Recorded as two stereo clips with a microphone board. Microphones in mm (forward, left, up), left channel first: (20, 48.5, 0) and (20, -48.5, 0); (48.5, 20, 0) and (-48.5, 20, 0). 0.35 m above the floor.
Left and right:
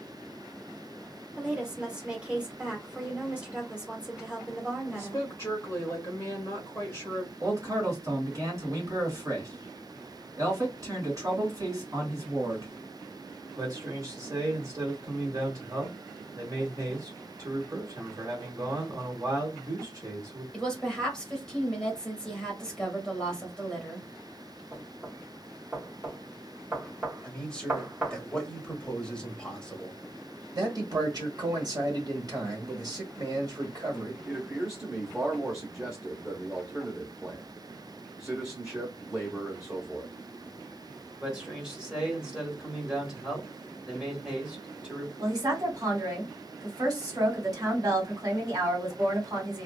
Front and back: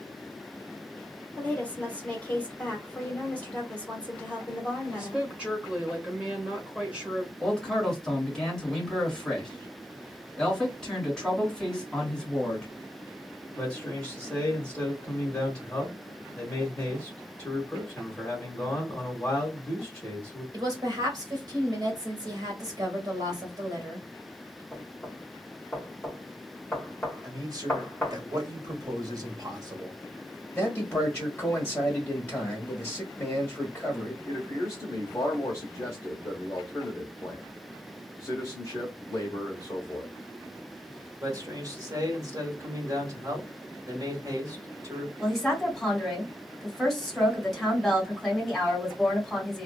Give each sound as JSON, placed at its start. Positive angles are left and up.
{"t": 1.4, "sound": "a woman speaking", "azimuth_deg": -40, "distance_m": 1.5}
{"t": 4.9, "sound": "a woman speaking", "azimuth_deg": 115, "distance_m": 1.4}
{"t": 7.4, "sound": "a man speaking", "azimuth_deg": -75, "distance_m": 1.8}
{"t": 13.6, "sound": "a man speaking", "azimuth_deg": -70, "distance_m": 1.1}
{"t": 20.5, "sound": "a woman speaking", "azimuth_deg": 170, "distance_m": 1.3}
{"t": 24.7, "sound": "knocking", "azimuth_deg": -50, "distance_m": 1.1}
{"t": 27.2, "sound": "a man speaking", "azimuth_deg": 165, "distance_m": 1.2}
{"t": 30.5, "sound": "a man speaking", "azimuth_deg": -70, "distance_m": 1.2}
{"t": 34.2, "sound": "a man speaking", "azimuth_deg": -10, "distance_m": 1.0}
{"t": 41.2, "sound": "a man speaking", "azimuth_deg": -165, "distance_m": 1.6}
{"t": 45.2, "sound": "a woman speaking", "azimuth_deg": -85, "distance_m": 1.8}